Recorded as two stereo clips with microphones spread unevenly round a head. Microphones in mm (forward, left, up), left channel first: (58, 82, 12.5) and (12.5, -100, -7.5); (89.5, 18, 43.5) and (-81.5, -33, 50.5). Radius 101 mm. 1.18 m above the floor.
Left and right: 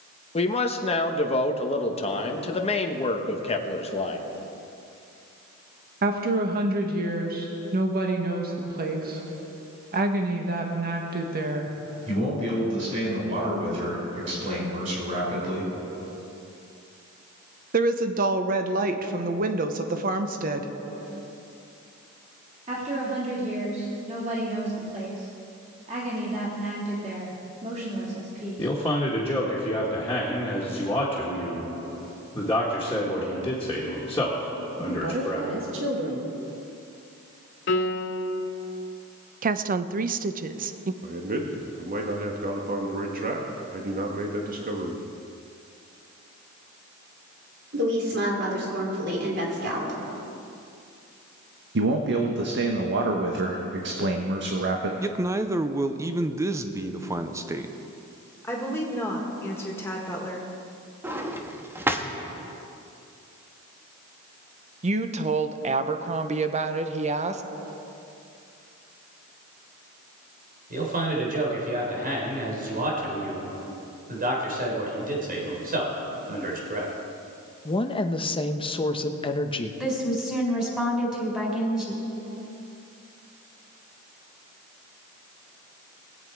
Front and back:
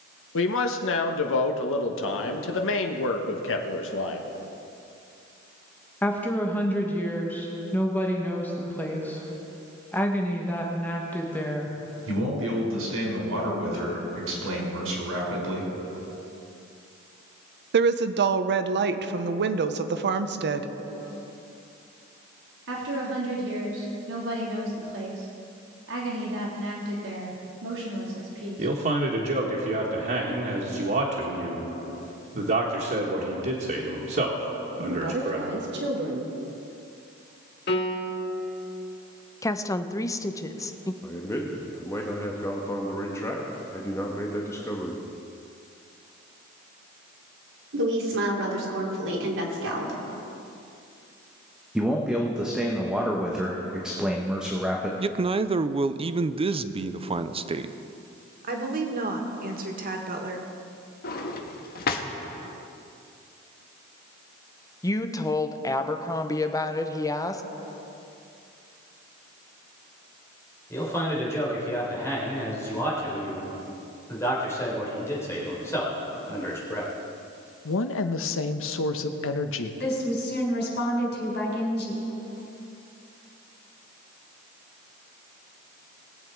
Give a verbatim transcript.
We must now devote a little time to the main work of Kepler's life. After a hundred years, nobody knows the place. Agony that enacted there. You won't be able to stay in the water with her, explained Mercer rapidly. There is a dull red light from the windows of the farmstead. After a hundred years, nobody knows the place. Agony that enacted there, motionless as peace. You'll find it a joke if you have to hang, as you ought to. You, the doctor said what he did say to himself, under his breath. As children. Cast on three stitches. I admit, you might not have gone far on the right track had you not made that discovery. Louise smiled rather scornfully, and Beth scowled. You won't be able to stay in the water with her, explained Mercer rapidly. Yet neither will even this be the final state. I believe not, answered Tad Butler. You told Abercrombie about it, he asked. You'll find it a joke if you have to hang, as you ought to. You, the doctor said what he did say to himself, under his breath. One and the same source of energy. This was soon responded to by Genji.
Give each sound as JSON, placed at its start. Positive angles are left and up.
{"t": 0.3, "sound": "a man speaking", "azimuth_deg": 15, "distance_m": 1.1}
{"t": 6.0, "sound": "a woman speaking", "azimuth_deg": -65, "distance_m": 1.2}
{"t": 12.1, "sound": "a man speaking", "azimuth_deg": -160, "distance_m": 5.5}
{"t": 17.7, "sound": "a woman speaking", "azimuth_deg": -145, "distance_m": 0.8}
{"t": 22.7, "sound": "a woman speaking", "azimuth_deg": -160, "distance_m": 3.0}
{"t": 28.6, "sound": "a man speaking", "azimuth_deg": 155, "distance_m": 1.5}
{"t": 34.9, "sound": "a woman speaking", "azimuth_deg": -135, "distance_m": 1.3}
{"t": 37.7, "sound": "a piano", "azimuth_deg": 50, "distance_m": 3.0}
{"t": 39.4, "sound": "a woman speaking", "azimuth_deg": -55, "distance_m": 0.6}
{"t": 41.0, "sound": "a man speaking", "azimuth_deg": -60, "distance_m": 1.3}
{"t": 47.7, "sound": "a woman speaking", "azimuth_deg": -145, "distance_m": 3.0}
{"t": 51.8, "sound": "a man speaking", "azimuth_deg": -75, "distance_m": 1.0}
{"t": 55.0, "sound": "a man speaking", "azimuth_deg": -150, "distance_m": 0.5}
{"t": 58.4, "sound": "a woman speaking", "azimuth_deg": 155, "distance_m": 1.6}
{"t": 61.0, "sound": "a drawer", "azimuth_deg": -25, "distance_m": 1.0}
{"t": 64.8, "sound": "a woman speaking", "azimuth_deg": -55, "distance_m": 0.8}
{"t": 70.7, "sound": "a man speaking", "azimuth_deg": -60, "distance_m": 4.0}
{"t": 77.7, "sound": "a woman speaking", "azimuth_deg": 10, "distance_m": 0.9}
{"t": 79.8, "sound": "a woman speaking", "azimuth_deg": -15, "distance_m": 4.5}